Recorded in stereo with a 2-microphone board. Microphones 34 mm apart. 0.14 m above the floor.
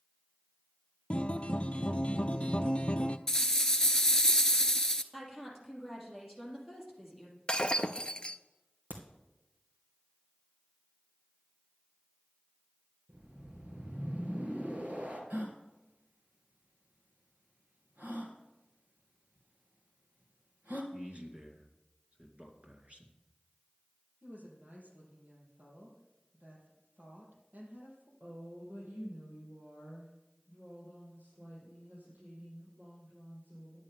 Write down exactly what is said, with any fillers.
I can't congratulate you on the first visit you... Easy there, said Buck Patterson. He was a nice-looking young fellow, Beth thought, and had a... Oh, but you know you are, drawled on the slightly hesitating, long-drawn syllable.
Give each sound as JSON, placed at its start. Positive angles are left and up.
{"t": 1.1, "sound": "a guitar", "side_deg": 40, "distance_m": 0.5}
{"t": 3.3, "sound": "a rattle", "side_deg": 20, "distance_m": 0.6}
{"t": 5.1, "sound": "a woman speaking", "side_deg": -5, "distance_m": 4.0}
{"t": 7.5, "sound": "breaking glass", "side_deg": 30, "distance_m": 0.6}
{"t": 8.9, "sound": "a crack", "side_deg": -75, "distance_m": 2.5}
{"t": 13.1, "sound": "a whoosh", "side_deg": -55, "distance_m": 2.5}
{"t": 15.3, "sound": "a gasp", "side_deg": -55, "distance_m": 2.5}
{"t": 20.9, "sound": "a man speaking", "side_deg": -50, "distance_m": 2.0}
{"t": 24.2, "sound": "a woman speaking", "side_deg": -60, "distance_m": 5.0}
{"t": 28.2, "sound": "a woman speaking", "side_deg": -70, "distance_m": 5.5}